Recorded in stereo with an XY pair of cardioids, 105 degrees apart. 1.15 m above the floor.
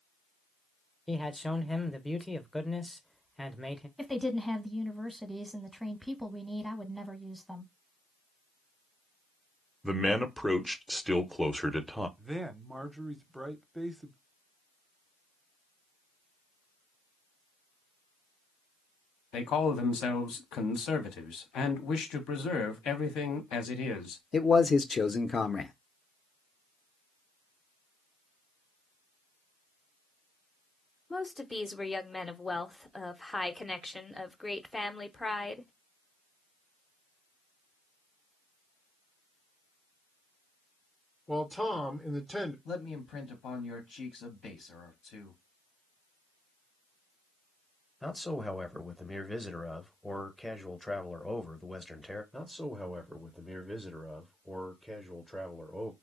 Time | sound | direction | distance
1.1 | a man speaking | 10° left | 0.7 m
4.0 | a woman speaking | straight ahead | 0.9 m
9.8 | a man speaking | straight ahead | 0.6 m
12.2 | a man speaking | 15° right | 0.6 m
19.3 | a man speaking | 65° left | 0.8 m
24.3 | a man speaking | 35° left | 0.5 m
31.1 | a woman speaking | 20° left | 0.6 m
41.3 | a man speaking | 10° left | 0.6 m
42.6 | a man speaking | 65° left | 0.8 m
48.0 | a man speaking | 10° left | 0.7 m
52.3 | a man speaking | 5° left | 0.6 m